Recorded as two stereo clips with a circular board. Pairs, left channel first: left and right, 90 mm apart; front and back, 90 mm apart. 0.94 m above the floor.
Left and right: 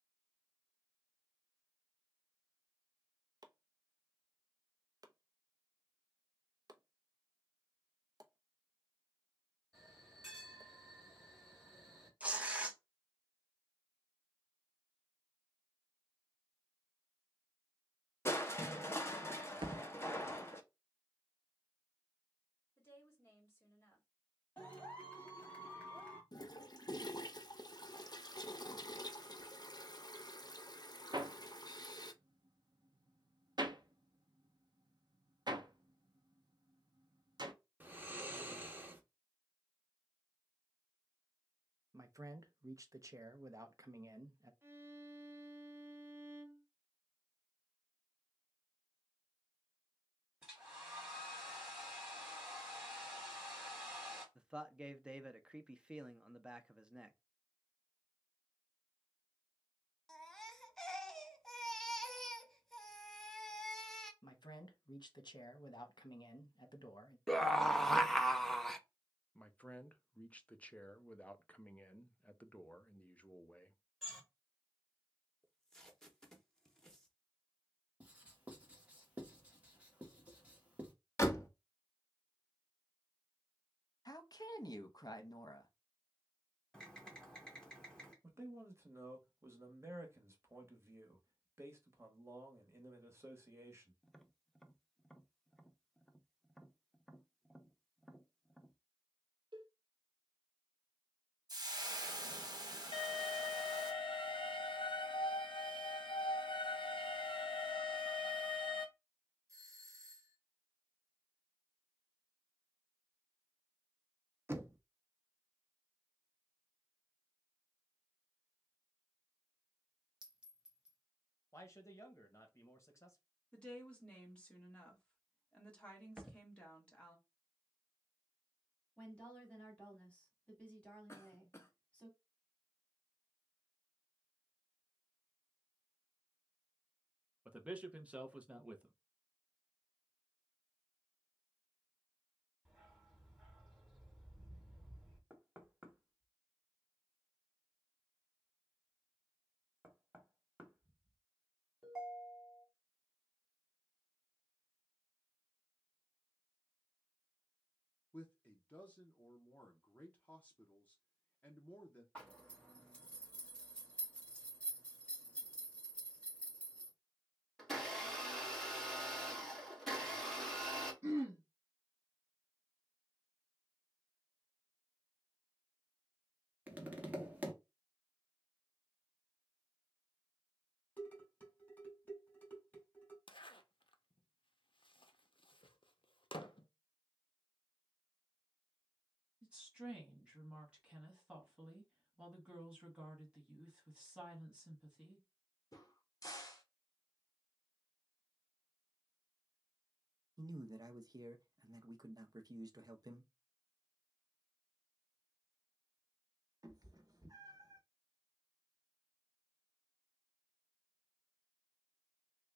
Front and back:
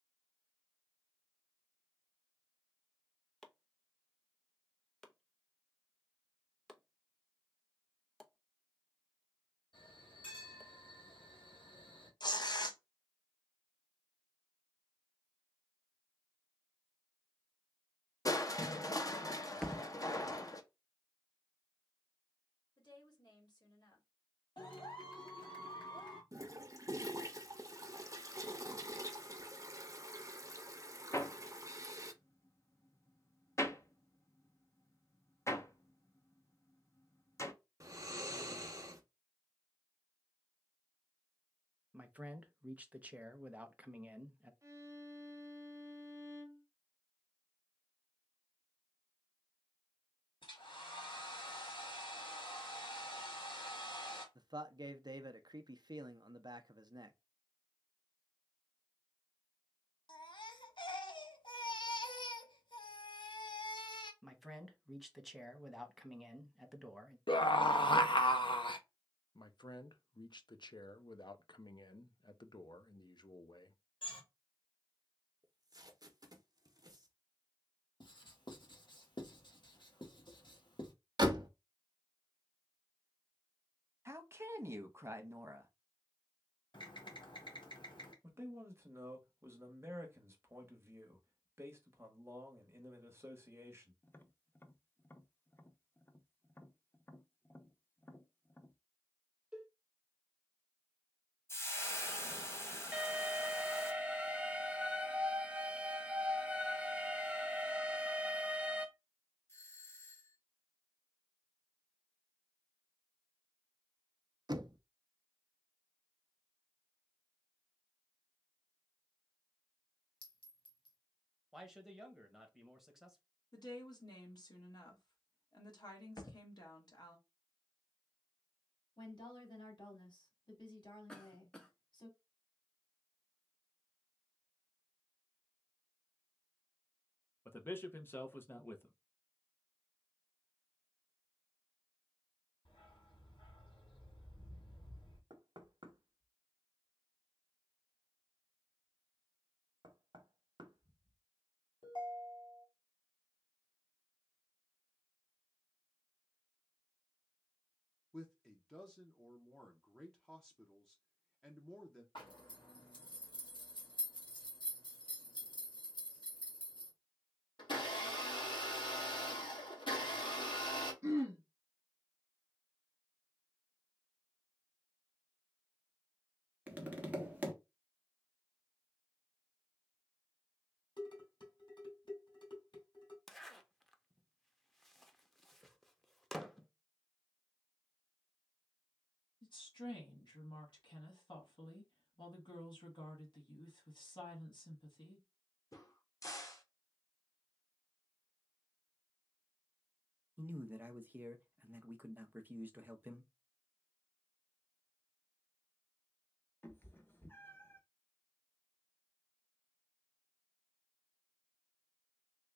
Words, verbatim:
The day was named soon enough. My friend reached the chair without coming in. At The thought gave David a creepy feeling on the back of his neck. My friend reached the chair without coming in at the door. My friend reached the chair without coming in at the door in the usual way. How can you? Cried Nora. What they wanted to know was an American's point of view, based upon long and intimate association. Why should the younger not be more successful? The day was named soon enough, and the tidings came down to Al. When duller than our dullness, the busy darling lay, so But the bishop himself was not with them. With a dozen or more great hospitals and more than It's strange, remarked Kenneth thoughtfully, while the girls regarded the youth with silent sympathy. He knew that I was here and that we could not refuse to help him.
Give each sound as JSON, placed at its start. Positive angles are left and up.
{"t": 3.4, "sound": "chopping", "azimuth_deg": -85, "distance_m": 0.6}
{"t": 9.7, "sound": "a bell", "azimuth_deg": 5, "distance_m": 2.0}
{"t": 12.2, "sound": "tearing paper", "azimuth_deg": -15, "distance_m": 0.6}
{"t": 18.2, "sound": "crushing", "azimuth_deg": 35, "distance_m": 0.6}
{"t": 19.6, "sound": "a thud", "azimuth_deg": -85, "distance_m": 0.7}
{"t": 22.8, "sound": "a woman speaking", "azimuth_deg": 30, "distance_m": 1.8}
{"t": 24.6, "sound": "a clap", "azimuth_deg": 20, "distance_m": 1.7}
{"t": 26.3, "sound": "a toilet flushing", "azimuth_deg": 130, "distance_m": 0.5}
{"t": 31.1, "sound": "hammering", "azimuth_deg": -55, "distance_m": 0.6}
{"t": 37.8, "sound": "snoring", "azimuth_deg": -150, "distance_m": 0.8}
{"t": 41.9, "sound": "a man speaking", "azimuth_deg": -115, "distance_m": 0.5}
{"t": 44.6, "sound": "a violin", "azimuth_deg": -140, "distance_m": 0.6}
{"t": 50.4, "sound": "a hair dryer", "azimuth_deg": -5, "distance_m": 1.8}
{"t": 54.4, "sound": "a man speaking", "azimuth_deg": -165, "distance_m": 0.5}
{"t": 60.1, "sound": "a baby crying", "azimuth_deg": 5, "distance_m": 0.6}
{"t": 64.2, "sound": "a man speaking", "azimuth_deg": 90, "distance_m": 0.9}
{"t": 67.3, "sound": "a scream", "azimuth_deg": 5, "distance_m": 0.7}
{"t": 69.3, "sound": "a man speaking", "azimuth_deg": 20, "distance_m": 0.5}
{"t": 74.0, "sound": "a bird", "azimuth_deg": 0, "distance_m": 2.0}
{"t": 75.4, "sound": "tape being pulled", "azimuth_deg": 170, "distance_m": 0.8}
{"t": 78.0, "sound": "writing", "azimuth_deg": -15, "distance_m": 1.1}
{"t": 81.2, "sound": "a door slam", "azimuth_deg": 150, "distance_m": 0.8}
{"t": 84.0, "sound": "a woman speaking", "azimuth_deg": 125, "distance_m": 0.8}
{"t": 86.7, "sound": "typing on a keyboard", "azimuth_deg": 10, "distance_m": 1.9}
{"t": 88.2, "sound": "a man speaking", "azimuth_deg": -130, "distance_m": 1.1}
{"t": 94.0, "sound": "tapping", "azimuth_deg": 10, "distance_m": 0.5}
{"t": 99.5, "sound": "a cowbell", "azimuth_deg": -100, "distance_m": 1.1}
{"t": 101.5, "sound": "frying", "azimuth_deg": -55, "distance_m": 1.2}
{"t": 102.9, "sound": "an alarm", "azimuth_deg": 105, "distance_m": 0.7}
{"t": 109.5, "sound": "a doorbell", "azimuth_deg": -50, "distance_m": 1.4}
{"t": 114.5, "sound": "knocking", "azimuth_deg": -150, "distance_m": 0.5}
{"t": 120.2, "sound": "a clink", "azimuth_deg": -5, "distance_m": 0.9}
{"t": 121.5, "sound": "a man speaking", "azimuth_deg": 95, "distance_m": 1.0}
{"t": 123.5, "sound": "a woman speaking", "azimuth_deg": 15, "distance_m": 1.6}
{"t": 126.2, "sound": "a thud", "azimuth_deg": 0, "distance_m": 1.0}
{"t": 129.0, "sound": "a woman speaking", "azimuth_deg": 20, "distance_m": 2.0}
{"t": 131.1, "sound": "a cough", "azimuth_deg": 70, "distance_m": 0.6}
{"t": 137.4, "sound": "a man speaking", "azimuth_deg": -30, "distance_m": 0.6}
{"t": 142.7, "sound": "a dog barking", "azimuth_deg": 0, "distance_m": 2.0}
{"t": 145.3, "sound": "knocking", "azimuth_deg": -160, "distance_m": 0.9}
{"t": 151.8, "sound": "a ringtone", "azimuth_deg": 0, "distance_m": 2.0}
{"t": 158.1, "sound": "a man speaking", "azimuth_deg": 75, "distance_m": 0.7}
{"t": 162.2, "sound": "a zipper", "azimuth_deg": 15, "distance_m": 1.5}
{"t": 167.6, "sound": "a blender", "azimuth_deg": 5, "distance_m": 1.5}
{"t": 171.0, "sound": "throat clearing", "azimuth_deg": -135, "distance_m": 1.3}
{"t": 176.7, "sound": "tapping", "azimuth_deg": -135, "distance_m": 0.9}
{"t": 181.0, "sound": "dishes clattering", "azimuth_deg": 20, "distance_m": 2.0}
{"t": 183.3, "sound": "a zipper", "azimuth_deg": 85, "distance_m": 0.5}
{"t": 189.4, "sound": "a woman speaking", "azimuth_deg": -10, "distance_m": 1.8}
{"t": 195.7, "sound": "a crack", "azimuth_deg": 45, "distance_m": 0.9}
{"t": 200.4, "sound": "a man speaking", "azimuth_deg": -115, "distance_m": 0.7}
{"t": 206.6, "sound": "a cat meowing", "azimuth_deg": -60, "distance_m": 0.8}